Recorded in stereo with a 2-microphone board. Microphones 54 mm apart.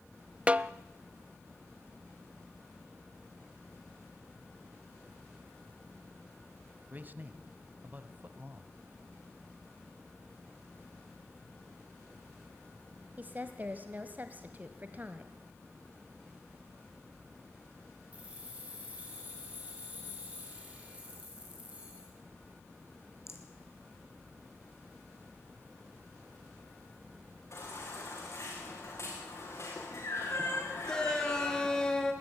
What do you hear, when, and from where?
0.5 s a snare drum: 25° right (ahead or behind), 0.5 m
6.9 s a man speaking: 35° right (ahead or behind), 1.4 m
13.2 s a woman speaking: 35° right (ahead or behind), 1.1 m
18.1 s keys jangling: 20° right (ahead or behind), 6.5 m
23.3 s a rattle: 60° left (ahead or behind), 2.5 m
27.5 s a baby crying: 60° left (ahead or behind), 7 m
30.9 s a shout: 10° left (ahead or behind), 3.5 m